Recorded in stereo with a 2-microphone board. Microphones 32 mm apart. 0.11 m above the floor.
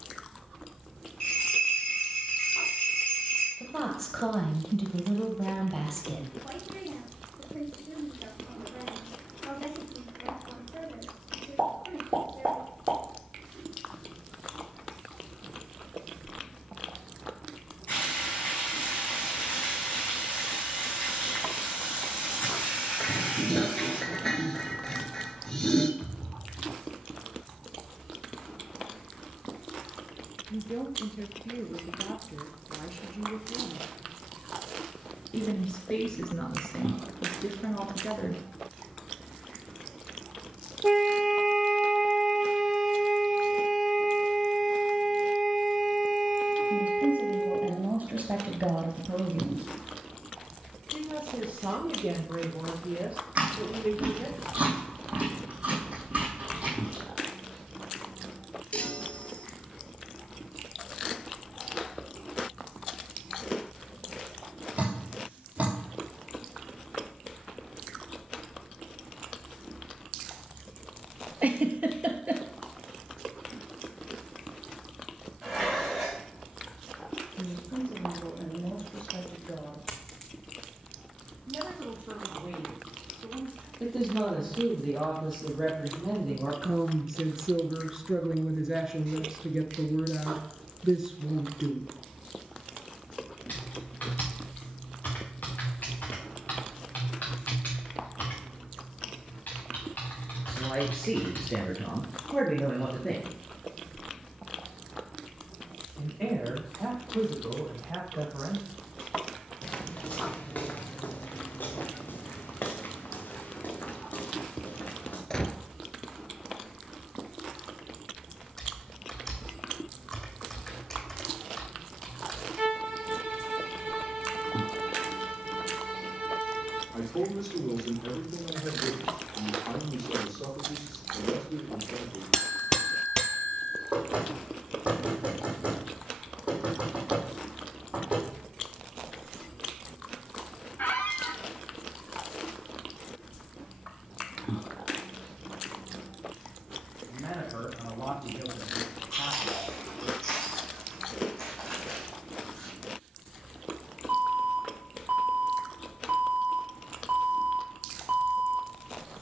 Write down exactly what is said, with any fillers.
The fox climbed into the little brown basket. If I hurry now, the prince threw himself upon the branch, while Bessie went on further until the fruit was very You don't interfere with the doctor. Why should you refuse? Even his face is not the same. It's different altogether. He was principal and most respected god of the Peruvians. Give us his song again, brave Orpheus. What will we forget? It does not assume the office of representing or... Come, said Silver, struggling with his ashen lips to get the word out. This won't do. I see, stammered Tom, hardly knowing what to think. An air half quizzical and half deferential. I told Mister Wilson everything I had written, from the time we saw the suffragists arrested in Frankfurt. A metaphor on a lofty hill produced a castle.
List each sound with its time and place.
1.2 s a bell: 30° left (ahead or behind), 4.5 m
3.6 s a woman speaking: 5° left (ahead or behind), 2.5 m
6.4 s a woman speaking: 30° left (ahead or behind), 5 m
11.6 s a pop: 50° right (ahead or behind), 4 m
17.9 s frying: 80° left, 4.5 m
23.0 s dishes clattering: 20° left (ahead or behind), 1.1 m
26.0 s a thud: 80° left, 3.5 m
30.5 s a woman speaking: 15° left (ahead or behind), 1.5 m
35.3 s a woman speaking: 25° left (ahead or behind), 1.6 m
40.8 s a flute: 10° right (ahead or behind), 0.7 m
46.7 s a woman speaking: 55° right (ahead or behind), 2.5 m
50.9 s a woman speaking: 35° right (ahead or behind), 3 m
53.4 s chewing: 45° right (ahead or behind), 4 m
58.7 s a chime: 45° left (ahead or behind), 0.8 m
64.8 s dripping: 45° right (ahead or behind), 3 m
71.4 s a giggle: 55° right (ahead or behind), 1.3 m
75.4 s dishes clattering: centre (ahead or behind), 6.5 m
77.4 s a woman speaking: 35° left (ahead or behind), 3.5 m
79.9 s a dropped coin: 15° left (ahead or behind), 1.5 m
81.5 s a woman speaking: 40° right (ahead or behind), 3.5 m
83.8 s a man speaking: centre (ahead or behind), 4.5 m
86.6 s a woman speaking: 15° right (ahead or behind), 1.3 m
93.5 s typing on a keyboard: 65° left (ahead or behind), 4 m
100.5 s a man speaking: 10° left (ahead or behind), 2 m
106.0 s a man speaking: centre (ahead or behind), 5 m
109.6 s footsteps: 45° left (ahead or behind), 2 m; by 115.2 s 60° left (ahead or behind), 3 m
115.3 s a gunshot: 25° left (ahead or behind), 1.0 m
118.6 s typing on a keyboard: 15° left (ahead or behind), 2.5 m
122.6 s a violin: 35° right (ahead or behind), 1.3 m
126.9 s a man speaking: 10° left (ahead or behind), 6 m
132.3 s a buzzer: 25° left (ahead or behind), 0.8 m
133.9 s knocking: 40° right (ahead or behind), 4.5 m
140.8 s a squeak: 70° left (ahead or behind), 1.4 m
147.1 s a man speaking: 5° left (ahead or behind), 5 m
149.1 s chewing: 25° left (ahead or behind), 4 m
154.1 s an alarm: 65° right (ahead or behind), 1.8 m